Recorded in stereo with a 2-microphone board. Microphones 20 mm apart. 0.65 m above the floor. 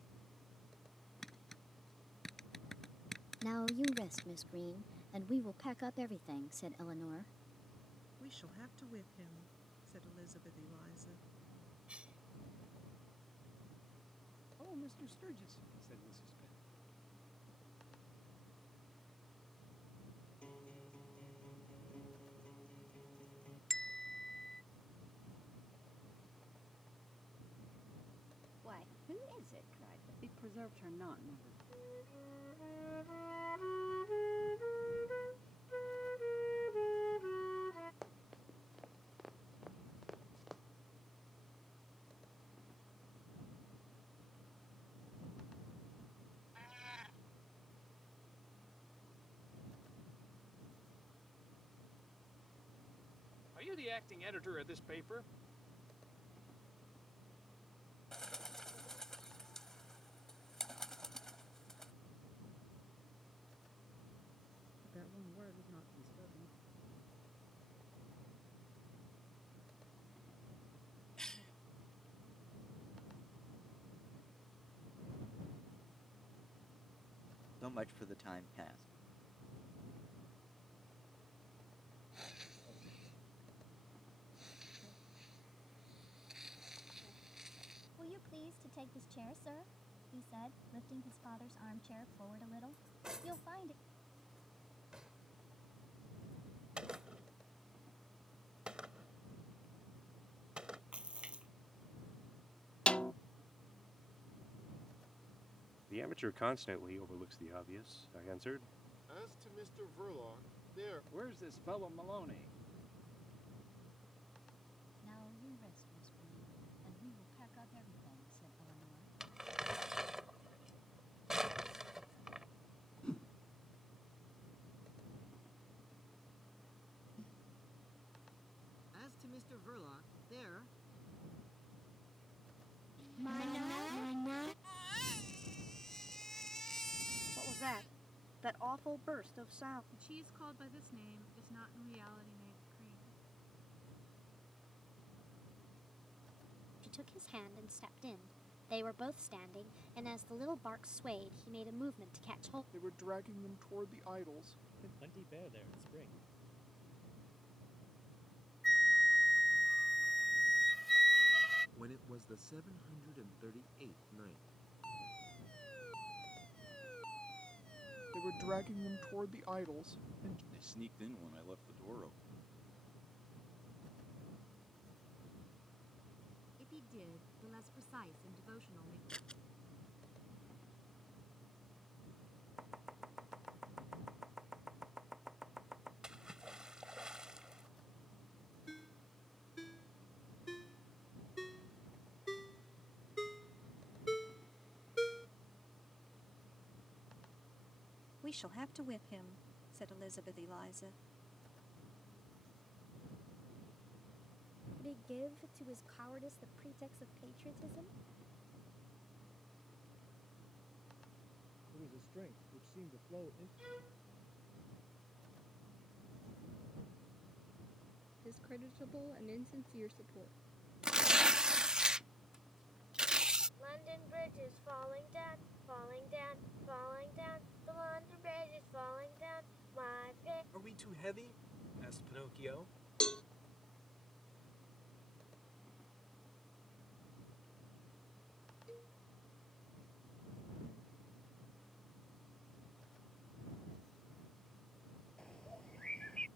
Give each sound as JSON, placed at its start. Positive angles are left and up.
{"t": 1.2, "sound": "tapping", "side_deg": 15}
{"t": 3.4, "sound": "a woman speaking", "side_deg": 10}
{"t": 8.2, "sound": "a woman speaking", "side_deg": -15}
{"t": 11.9, "sound": "a cough", "side_deg": -65}
{"t": 14.6, "sound": "a man speaking", "side_deg": 25}
{"t": 20.4, "sound": "a guitar", "side_deg": 70}
{"t": 23.7, "sound": "a bell", "side_deg": 25}
{"t": 28.6, "sound": "a woman speaking", "side_deg": -35}
{"t": 30.2, "sound": "a woman speaking", "side_deg": -50}
{"t": 31.7, "sound": "a flute", "side_deg": 40}
{"t": 38.0, "sound": "running footsteps", "side_deg": 5}
{"t": 46.5, "sound": "a cat meowing", "side_deg": -35}
{"t": 53.5, "sound": "a man speaking", "side_deg": -10}
{"t": 58.1, "sound": "a bird", "side_deg": 20}
{"t": 64.8, "sound": "a woman speaking", "side_deg": -25}
{"t": 71.2, "sound": "a cough", "side_deg": 30}
{"t": 77.6, "sound": "a man speaking", "side_deg": 20}
{"t": 82.1, "sound": "breathing", "side_deg": -20}
{"t": 88.0, "sound": "a woman speaking", "side_deg": 25}
{"t": 92.7, "sound": "cutlery clinking", "side_deg": -35}
{"t": 96.8, "sound": "a gunshot", "side_deg": -50}
{"t": 100.9, "sound": "a splash", "side_deg": -60}
{"t": 102.9, "sound": "a snare drum", "side_deg": 65}
{"t": 105.9, "sound": "a man speaking", "side_deg": -15}
{"t": 109.1, "sound": "a man speaking", "side_deg": -20}
{"t": 111.1, "sound": "a man speaking", "side_deg": 5}
{"t": 115.0, "sound": "a woman speaking", "side_deg": 55}
{"t": 119.2, "sound": "crumpling", "side_deg": -25}
{"t": 123.0, "sound": "a whoosh", "side_deg": 45}
{"t": 127.2, "sound": "a snare drum", "side_deg": 60}
{"t": 128.9, "sound": "a man speaking", "side_deg": -5}
{"t": 133.0, "sound": "a cupboard door", "side_deg": 10}
{"t": 134.6, "sound": "a baby crying", "side_deg": 20}
{"t": 137.4, "sound": "a woman speaking", "side_deg": -55}
{"t": 139.9, "sound": "a woman speaking", "side_deg": -55}
{"t": 146.8, "sound": "a woman speaking", "side_deg": -45}
{"t": 152.7, "sound": "a woman speaking", "side_deg": -40}
{"t": 155.0, "sound": "a man speaking", "side_deg": 20}
{"t": 158.6, "sound": "a flute", "side_deg": 5}
{"t": 161.8, "sound": "a man speaking", "side_deg": -30}
{"t": 164.8, "sound": "a fire alarm", "side_deg": 50}
{"t": 168.1, "sound": "a woman speaking", "side_deg": -40}
{"t": 170.5, "sound": "a man speaking", "side_deg": -45}
{"t": 176.6, "sound": "a woman speaking", "side_deg": -35}
{"t": 179.1, "sound": "scissors", "side_deg": 40}
{"t": 182.6, "sound": "chopping", "side_deg": -20}
{"t": 186.0, "sound": "a splash", "side_deg": -35}
{"t": 188.7, "sound": "a ringtone", "side_deg": 5}
{"t": 198.2, "sound": "a woman speaking", "side_deg": 15}
{"t": 204.8, "sound": "a woman speaking", "side_deg": -10}
{"t": 211.7, "sound": "a man speaking", "side_deg": -30}
{"t": 213.6, "sound": "a violin", "side_deg": -40}
{"t": 218.2, "sound": "a woman speaking", "side_deg": -45}
{"t": 220.8, "sound": "tearing paper", "side_deg": -35}
{"t": 223.6, "sound": "singing", "side_deg": -70}
{"t": 230.5, "sound": "a man speaking", "side_deg": 20}
{"t": 233.0, "sound": "a cowbell", "side_deg": 45}
{"t": 238.7, "sound": "a cowbell", "side_deg": -40}
{"t": 245.2, "sound": "a bird", "side_deg": 45}